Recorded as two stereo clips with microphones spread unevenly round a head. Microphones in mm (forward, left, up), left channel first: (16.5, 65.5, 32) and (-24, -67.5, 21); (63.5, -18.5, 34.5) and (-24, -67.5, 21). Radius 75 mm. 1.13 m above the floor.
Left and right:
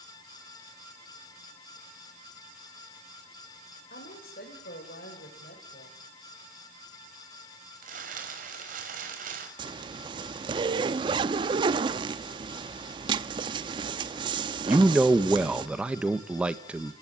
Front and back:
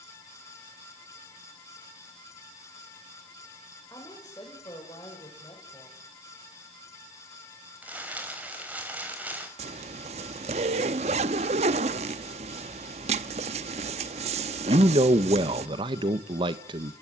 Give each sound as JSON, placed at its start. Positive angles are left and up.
{"t": 3.9, "sound": "a woman speaking", "azimuth_deg": 100, "distance_m": 5.5}
{"t": 7.8, "sound": "crumpling", "azimuth_deg": -75, "distance_m": 6.0}
{"t": 9.6, "sound": "a zipper", "azimuth_deg": -165, "distance_m": 0.7}
{"t": 14.7, "sound": "a man speaking", "azimuth_deg": 175, "distance_m": 1.5}